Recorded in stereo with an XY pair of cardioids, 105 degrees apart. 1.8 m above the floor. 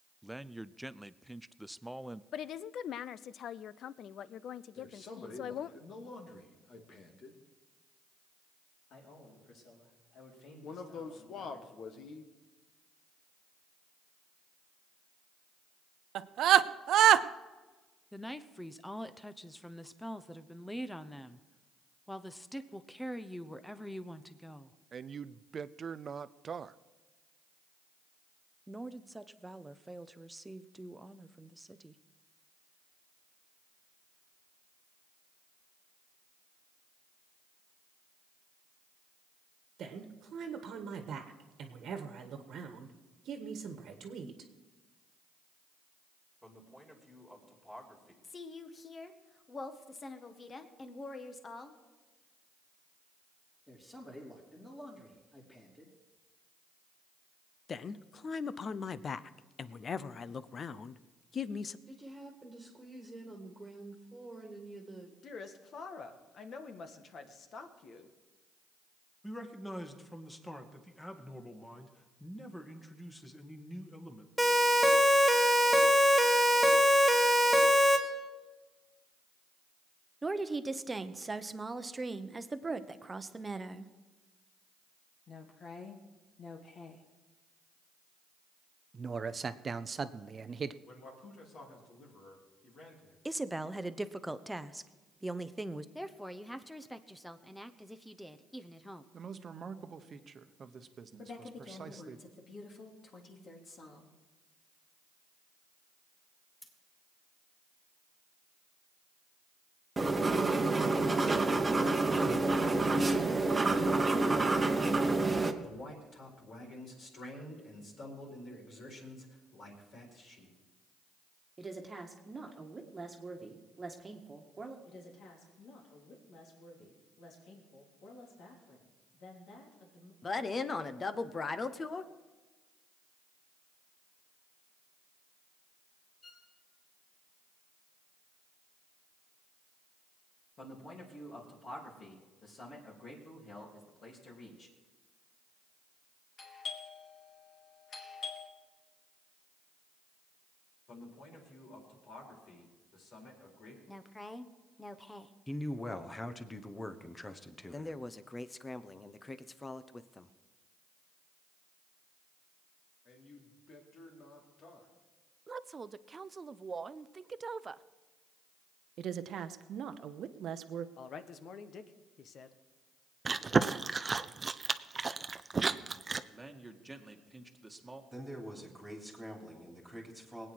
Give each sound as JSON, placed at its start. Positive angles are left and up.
{"t": 0.2, "sound": "a man speaking", "azimuth_deg": -5, "distance_m": 0.5}
{"t": 2.3, "sound": "a woman speaking", "azimuth_deg": 65, "distance_m": 0.5}
{"t": 4.8, "sound": "a man speaking", "azimuth_deg": 55, "distance_m": 2.5}
{"t": 8.9, "sound": "a man speaking", "azimuth_deg": 70, "distance_m": 4.5}
{"t": 10.6, "sound": "a man speaking", "azimuth_deg": 65, "distance_m": 1.6}
{"t": 16.1, "sound": "a scream", "azimuth_deg": -70, "distance_m": 0.7}
{"t": 18.1, "sound": "a woman speaking", "azimuth_deg": 10, "distance_m": 0.8}
{"t": 24.9, "sound": "a man speaking", "azimuth_deg": -40, "distance_m": 0.5}
{"t": 28.7, "sound": "a woman speaking", "azimuth_deg": -10, "distance_m": 0.7}
{"t": 39.8, "sound": "a woman speaking", "azimuth_deg": -65, "distance_m": 1.5}
{"t": 46.4, "sound": "a man speaking", "azimuth_deg": 10, "distance_m": 3.5}
{"t": 48.2, "sound": "a woman speaking", "azimuth_deg": 30, "distance_m": 1.5}
{"t": 53.7, "sound": "a man speaking", "azimuth_deg": 15, "distance_m": 3.5}
{"t": 57.7, "sound": "a woman speaking", "azimuth_deg": 45, "distance_m": 0.7}
{"t": 61.9, "sound": "a woman speaking", "azimuth_deg": -15, "distance_m": 2.0}
{"t": 65.2, "sound": "a woman speaking", "azimuth_deg": 55, "distance_m": 1.6}
{"t": 69.2, "sound": "a man speaking", "azimuth_deg": 15, "distance_m": 1.9}
{"t": 74.4, "sound": "a siren", "azimuth_deg": 10, "distance_m": 4.0}
{"t": 80.2, "sound": "a woman speaking", "azimuth_deg": -20, "distance_m": 1.0}
{"t": 85.3, "sound": "a woman speaking", "azimuth_deg": 50, "distance_m": 1.5}
{"t": 88.9, "sound": "a man speaking", "azimuth_deg": -30, "distance_m": 0.7}
{"t": 90.8, "sound": "a man speaking", "azimuth_deg": 60, "distance_m": 3.5}
{"t": 93.2, "sound": "a woman speaking", "azimuth_deg": -5, "distance_m": 0.8}
{"t": 96.0, "sound": "a woman speaking", "azimuth_deg": 5, "distance_m": 0.8}
{"t": 99.1, "sound": "a man speaking", "azimuth_deg": -40, "distance_m": 1.1}
{"t": 101.2, "sound": "a woman speaking", "azimuth_deg": 45, "distance_m": 3.0}
{"t": 106.6, "sound": "scissors", "azimuth_deg": 0, "distance_m": 2.5}
{"t": 110.0, "sound": "writing", "azimuth_deg": -20, "distance_m": 1.2}
{"t": 115.6, "sound": "a man speaking", "azimuth_deg": 55, "distance_m": 4.5}
{"t": 121.6, "sound": "a woman speaking", "azimuth_deg": -25, "distance_m": 1.6}
{"t": 124.8, "sound": "a woman speaking", "azimuth_deg": 70, "distance_m": 3.5}
{"t": 130.2, "sound": "a woman speaking", "azimuth_deg": 35, "distance_m": 1.0}
{"t": 136.2, "sound": "a violin", "azimuth_deg": 30, "distance_m": 2.0}
{"t": 140.6, "sound": "a man speaking", "azimuth_deg": 50, "distance_m": 3.5}
{"t": 146.4, "sound": "a doorbell", "azimuth_deg": 50, "distance_m": 3.5}
{"t": 150.9, "sound": "a man speaking", "azimuth_deg": 65, "distance_m": 5.0}
{"t": 153.9, "sound": "a woman speaking", "azimuth_deg": 15, "distance_m": 1.2}
{"t": 155.5, "sound": "a man speaking", "azimuth_deg": 20, "distance_m": 1.2}
{"t": 157.7, "sound": "a man speaking", "azimuth_deg": 20, "distance_m": 0.8}
{"t": 163.1, "sound": "a man speaking", "azimuth_deg": 50, "distance_m": 3.0}
{"t": 165.5, "sound": "a woman speaking", "azimuth_deg": -30, "distance_m": 0.5}
{"t": 169.0, "sound": "a woman speaking", "azimuth_deg": -60, "distance_m": 0.8}
{"t": 171.0, "sound": "a man speaking", "azimuth_deg": 60, "distance_m": 1.2}
{"t": 173.2, "sound": "chewing", "azimuth_deg": -25, "distance_m": 0.6}
{"t": 176.3, "sound": "a man speaking", "azimuth_deg": -10, "distance_m": 1.8}
{"t": 178.1, "sound": "a man speaking", "azimuth_deg": 5, "distance_m": 3.5}